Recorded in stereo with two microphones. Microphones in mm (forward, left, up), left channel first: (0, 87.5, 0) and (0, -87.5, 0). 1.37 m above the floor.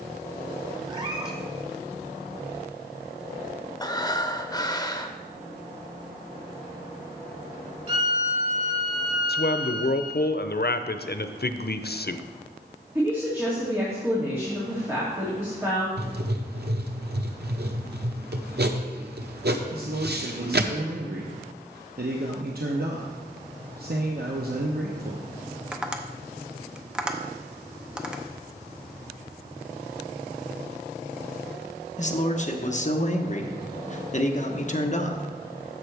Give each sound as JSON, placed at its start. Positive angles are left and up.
{"t": 0.9, "sound": "a cat meowing", "side_deg": -25, "distance_m": 1.2}
{"t": 3.8, "sound": "breathing", "side_deg": 20, "distance_m": 0.7}
{"t": 7.9, "sound": "a violin", "side_deg": -35, "distance_m": 1.5}
{"t": 9.3, "sound": "a man speaking", "side_deg": 65, "distance_m": 0.5}
{"t": 12.9, "sound": "a woman speaking", "side_deg": -15, "distance_m": 2.5}
{"t": 16.0, "sound": "writing", "side_deg": -70, "distance_m": 0.9}
{"t": 19.7, "sound": "a man speaking", "side_deg": -60, "distance_m": 0.9}
{"t": 25.7, "sound": "tapping", "side_deg": -5, "distance_m": 0.7}
{"t": 32.0, "sound": "a man speaking", "side_deg": 45, "distance_m": 1.0}